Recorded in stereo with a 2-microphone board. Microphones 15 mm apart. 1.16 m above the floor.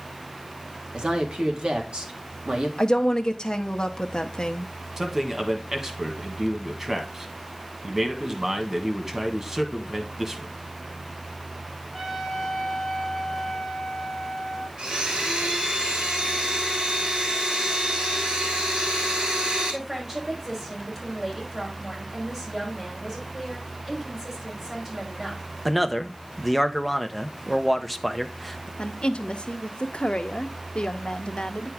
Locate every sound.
0.9 s a woman speaking: 75° right (ahead or behind), 1.7 m
2.8 s a woman speaking: 45° left (ahead or behind), 0.8 m
5.0 s a man speaking: 25° right (ahead or behind), 1.4 m
11.9 s a trumpet: 35° right (ahead or behind), 7 m
14.8 s a blender: 55° right (ahead or behind), 2.5 m
19.7 s a woman speaking: 30° right (ahead or behind), 3.5 m
25.6 s a man speaking: centre (ahead or behind), 0.8 m
28.8 s a woman speaking: 75° left (ahead or behind), 0.8 m